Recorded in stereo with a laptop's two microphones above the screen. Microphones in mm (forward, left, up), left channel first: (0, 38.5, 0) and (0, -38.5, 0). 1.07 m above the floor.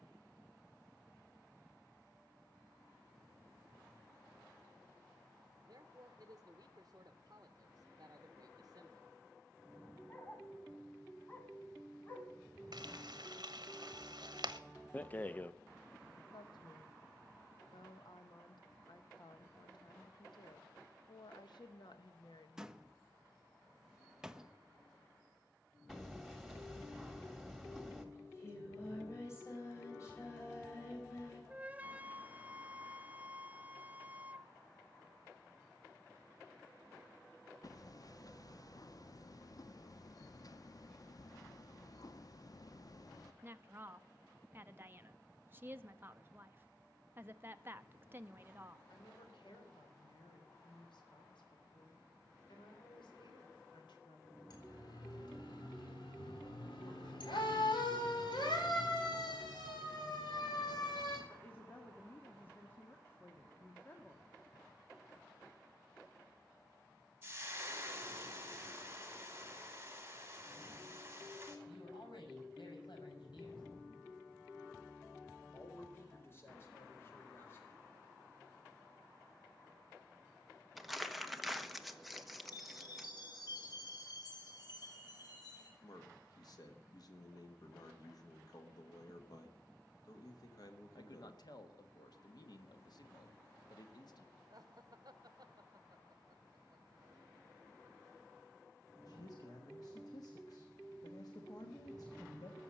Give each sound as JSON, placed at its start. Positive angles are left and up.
{"t": 5.6, "sound": "a man speaking", "side_deg": -45, "distance_m": 0.7}
{"t": 10.1, "sound": "a dog barking", "side_deg": 25, "distance_m": 2.5}
{"t": 12.7, "sound": "frying", "side_deg": -60, "distance_m": 1.0}
{"t": 14.9, "sound": "a rattle", "side_deg": 20, "distance_m": 0.6}
{"t": 16.3, "sound": "a woman speaking", "side_deg": 70, "distance_m": 1.2}
{"t": 22.6, "sound": "a door slam", "side_deg": -5, "distance_m": 0.8}
{"t": 25.9, "sound": "hammering", "side_deg": 0, "distance_m": 1.5}
{"t": 28.1, "sound": "singing", "side_deg": 35, "distance_m": 3.5}
{"t": 31.5, "sound": "a flute", "side_deg": -20, "distance_m": 0.6}
{"t": 37.6, "sound": "hammering", "side_deg": 50, "distance_m": 0.6}
{"t": 43.4, "sound": "a woman speaking", "side_deg": -25, "distance_m": 0.6}
{"t": 48.9, "sound": "a woman speaking", "side_deg": 75, "distance_m": 3.5}
{"t": 54.5, "sound": "a siren", "side_deg": 55, "distance_m": 3.0}
{"t": 61.3, "sound": "a woman speaking", "side_deg": 25, "distance_m": 1.6}
{"t": 67.2, "sound": "frying", "side_deg": -25, "distance_m": 4.0}
{"t": 71.7, "sound": "a man speaking", "side_deg": 80, "distance_m": 6.0}
{"t": 75.5, "sound": "a man speaking", "side_deg": 30, "distance_m": 4.5}
{"t": 80.8, "sound": "crumpling", "side_deg": 0, "distance_m": 1.0}
{"t": 82.5, "sound": "a chime", "side_deg": 60, "distance_m": 2.5}
{"t": 85.8, "sound": "a man speaking", "side_deg": 55, "distance_m": 1.8}
{"t": 91.0, "sound": "a man speaking", "side_deg": 60, "distance_m": 1.3}
{"t": 94.5, "sound": "laughter", "side_deg": -55, "distance_m": 0.9}
{"t": 99.1, "sound": "a man speaking", "side_deg": 55, "distance_m": 1.3}